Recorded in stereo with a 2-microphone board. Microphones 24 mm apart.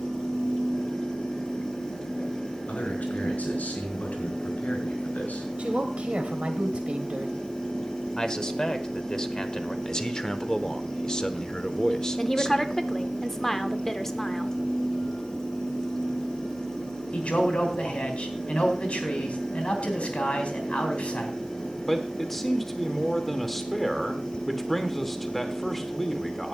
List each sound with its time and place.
2.7 s a man speaking: 75° left (ahead or behind), 5.5 m
5.6 s a woman speaking: 60° right (ahead or behind), 1.8 m
8.2 s a man speaking: 30° left (ahead or behind), 1.1 m
9.8 s a man speaking: 30° left (ahead or behind), 0.9 m
12.2 s a woman speaking: 20° left (ahead or behind), 0.8 m
17.1 s a man speaking: 55° left (ahead or behind), 3.5 m
21.9 s a man speaking: 15° left (ahead or behind), 1.3 m